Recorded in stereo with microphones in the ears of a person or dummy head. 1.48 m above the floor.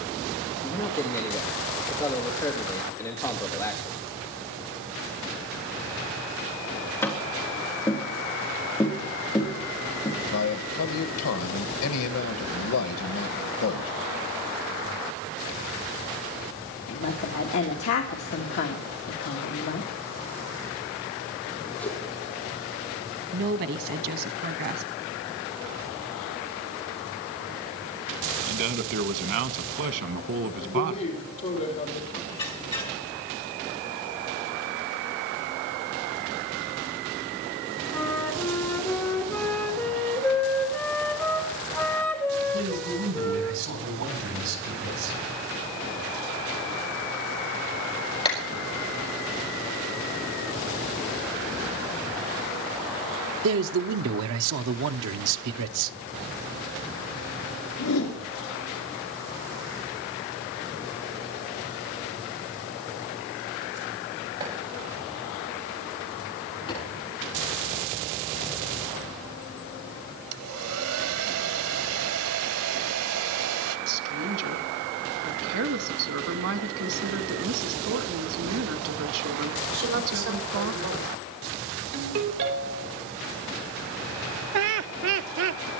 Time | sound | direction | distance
0.6 | a man speaking | 15° left (ahead or behind) | 1.8 m
7.0 | tapping | 15° left (ahead or behind) | 3 m
10.3 | a man speaking | 80° left | 1.4 m
16.9 | a woman speaking | 55° left (ahead or behind) | 1.9 m
21.8 | a whoosh | 5° left (ahead or behind) | 9.5 m
23.3 | a woman speaking | 50° right (ahead or behind) | 0.9 m
28.4 | a man speaking | 65° right (ahead or behind) | 1.2 m
30.6 | a woman speaking | 40° left (ahead or behind) | 5 m
32.3 | a squeak | 25° left (ahead or behind) | 1.8 m
37.9 | a flute | 10° left (ahead or behind) | 2.5 m
42.5 | a man speaking | 80° right | 9.5 m
48.2 | a clap | 25° left (ahead or behind) | 4.5 m
53.4 | a man speaking | 75° right (ahead or behind) | 0.7 m
57.8 | a whoosh | 90° left | 3.5 m
64.4 | chopping | 30° right (ahead or behind) | 7.5 m
66.7 | a thud | 30° left (ahead or behind) | 9 m
70.3 | a hair dryer | 85° right | 1.5 m
73.9 | a woman speaking | 75° right (ahead or behind) | 1.8 m
79.7 | a woman speaking | 70° right (ahead or behind) | 5 m
81.9 | a ringtone | 60° right (ahead or behind) | 3.5 m
84.5 | laughter | 70° right (ahead or behind) | 0.7 m